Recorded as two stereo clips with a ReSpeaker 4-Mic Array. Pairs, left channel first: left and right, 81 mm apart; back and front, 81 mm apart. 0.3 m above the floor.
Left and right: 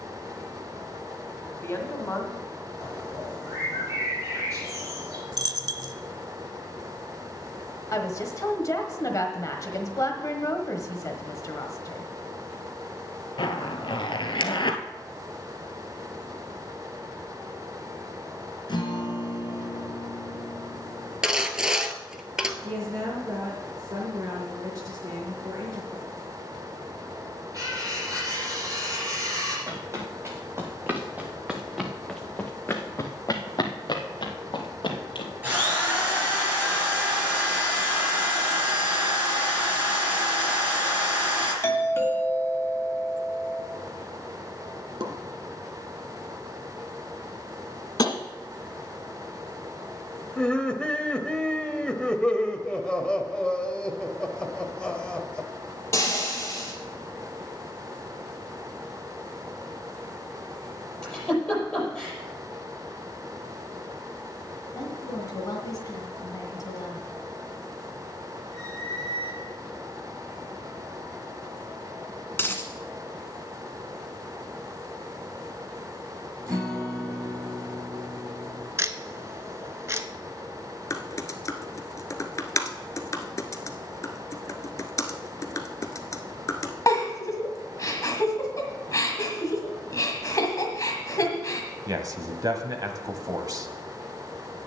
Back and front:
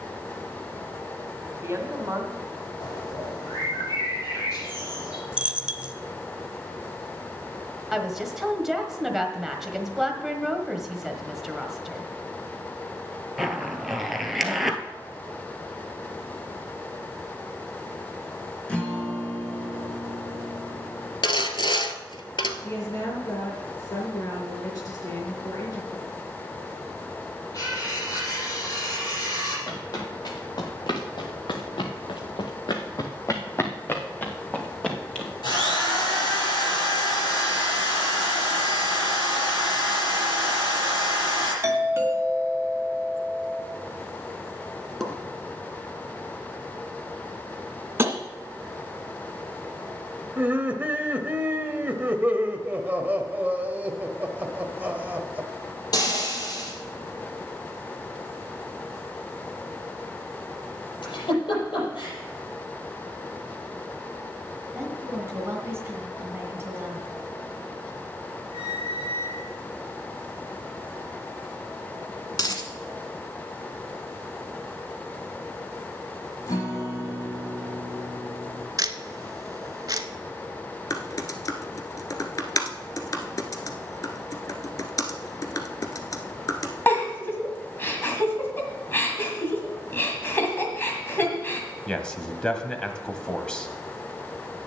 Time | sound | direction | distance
1.5 | a woman speaking | 40° left | 2 m
2.8 | a bird | 145° right | 7 m
5.3 | a dropped coin | 75° right | 0.8 m
7.9 | a woman speaking | 85° left | 1.5 m
13.4 | a zipper | 90° left | 1.1 m
18.7 | a guitar | 105° left | 3 m
21.2 | sawing | 170° right | 0.8 m
22.6 | a woman speaking | 140° right | 5 m
27.5 | cutlery clinking | 140° right | 6.5 m
29.7 | footsteps | 140° right | 3.5 m
35.4 | a drill | 160° right | 6 m
41.6 | a doorbell | 40° left | 1.9 m
45.0 | a pop | 95° right | 1.8 m
48.0 | tapping | 60° left | 1.4 m
50.4 | laughter | 30° left | 0.9 m
55.9 | frying | 145° left | 3.5 m
61.0 | a giggle | 170° left | 6.5 m
64.8 | a woman speaking | 55° left | 2 m
68.5 | a squeak | 120° right | 4.5 m
72.3 | a dropped coin | 150° left | 1.4 m
76.5 | a guitar | 135° right | 5.5 m
78.8 | ticking | 35° right | 0.6 m
80.9 | typing on a keyboard | 140° left | 1.0 m
86.9 | a giggle | 125° left | 2.0 m
91.9 | a man speaking | 105° right | 1.4 m